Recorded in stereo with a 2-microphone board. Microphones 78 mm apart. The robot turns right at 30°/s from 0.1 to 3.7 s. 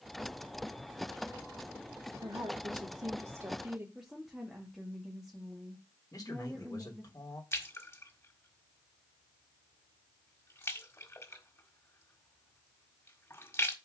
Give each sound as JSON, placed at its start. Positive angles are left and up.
{"t": 2.2, "sound": "a woman speaking", "azimuth_deg": -75, "distance_m": 2.5}
{"t": 4.0, "sound": "a woman speaking", "side_deg": -5, "distance_m": 2.0}
{"t": 6.1, "sound": "a man speaking", "side_deg": 50, "distance_m": 3.5}
{"t": 7.5, "sound": "a splash", "side_deg": 40, "distance_m": 1.4}